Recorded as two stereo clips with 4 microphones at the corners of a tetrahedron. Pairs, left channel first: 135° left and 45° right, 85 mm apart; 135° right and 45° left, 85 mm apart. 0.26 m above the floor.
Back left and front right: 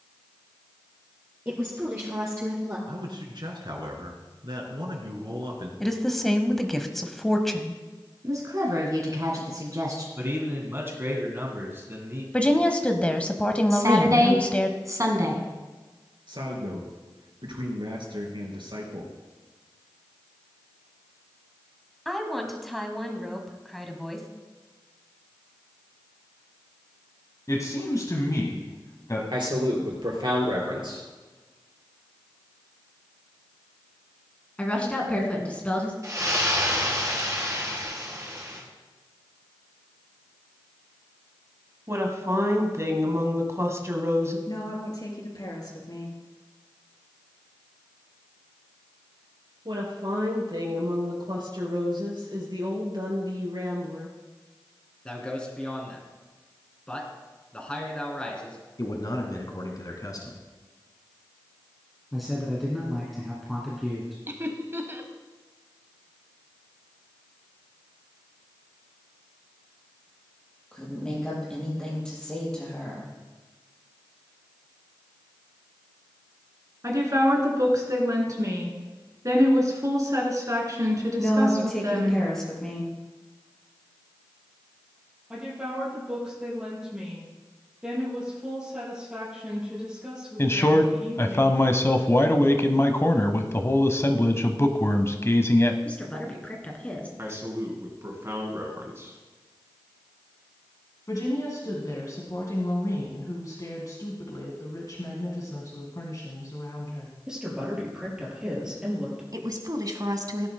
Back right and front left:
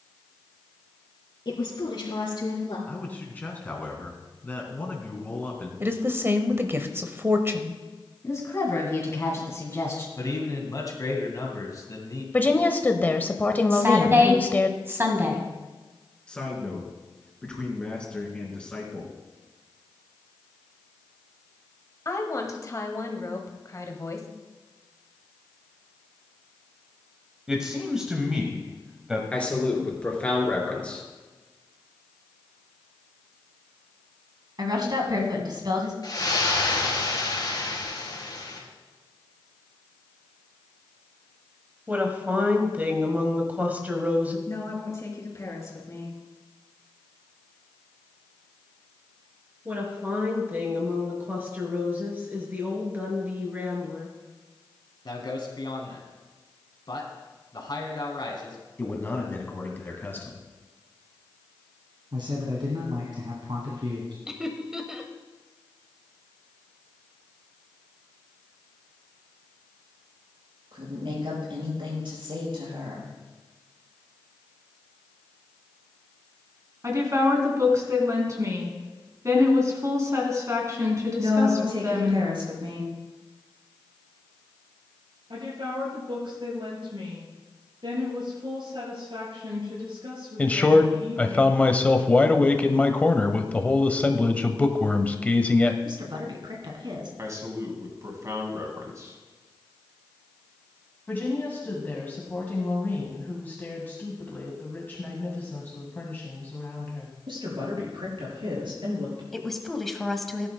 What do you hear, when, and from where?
1.4 s a woman speaking: 115° right, 3.5 m; by 2.8 s 95° right, 4 m
2.9 s a man speaking: 65° right, 3 m
5.8 s a woman speaking: 50° left, 1.1 m
8.2 s a woman speaking: 85° right, 2.5 m
10.2 s a man speaking: 100° right, 2.5 m
12.3 s a woman speaking: 170° right, 0.9 m
13.7 s a woman speaking: 10° right, 2 m
16.3 s a man speaking: 55° right, 3.5 m
22.1 s a woman speaking: 140° right, 1.7 m
27.5 s a man speaking: 125° left, 1.5 m
29.3 s a man speaking: 60° right, 4 m
34.6 s a woman speaking: 60° left, 3 m
36.0 s a splash: 95° right, 4 m
41.9 s a woman speaking: 15° right, 1.9 m
44.5 s a woman speaking: 170° left, 3.5 m
49.6 s a woman speaking: 20° right, 4.5 m
55.0 s a man speaking: 150° right, 3 m
58.8 s a man speaking: 165° left, 2.0 m
62.1 s a man speaking: 45° left, 2 m
64.3 s laughter: 30° right, 1.0 m
70.7 s a woman speaking: 55° left, 6 m
76.8 s a woman speaking: 5° right, 3 m
81.2 s a woman speaking: 50° left, 5 m
85.3 s a woman speaking: 35° left, 5 m
90.4 s a man speaking: 165° left, 1.1 m
95.8 s a woman speaking: 60° left, 2.5 m
97.2 s a man speaking: 5° left, 3 m
101.1 s a woman speaking: 165° left, 2.5 m
107.3 s a woman speaking: 35° left, 5.5 m
109.3 s a woman speaking: 45° right, 1.4 m